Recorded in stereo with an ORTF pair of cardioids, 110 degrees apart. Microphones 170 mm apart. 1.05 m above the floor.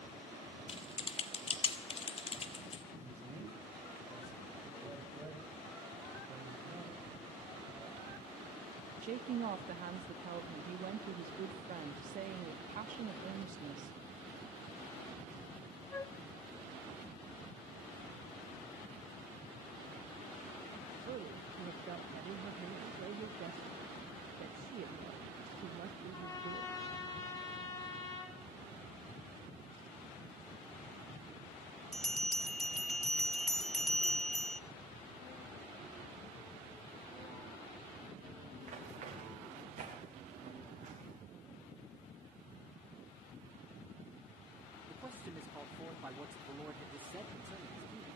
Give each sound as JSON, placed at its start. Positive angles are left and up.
{"t": 0.7, "sound": "typing on a keyboard", "azimuth_deg": 35, "distance_m": 2.0}
{"t": 3.0, "sound": "a man speaking", "azimuth_deg": -15, "distance_m": 6.0}
{"t": 9.0, "sound": "a woman speaking", "azimuth_deg": -50, "distance_m": 1.5}
{"t": 15.9, "sound": "a flute", "azimuth_deg": 15, "distance_m": 0.5}
{"t": 21.1, "sound": "a man speaking", "azimuth_deg": -60, "distance_m": 0.9}
{"t": 26.1, "sound": "a trumpet", "azimuth_deg": 20, "distance_m": 7.0}
{"t": 31.9, "sound": "a bell", "azimuth_deg": 0, "distance_m": 0.8}
{"t": 38.6, "sound": "running footsteps", "azimuth_deg": -45, "distance_m": 7.5}
{"t": 44.9, "sound": "a man speaking", "azimuth_deg": -10, "distance_m": 2.0}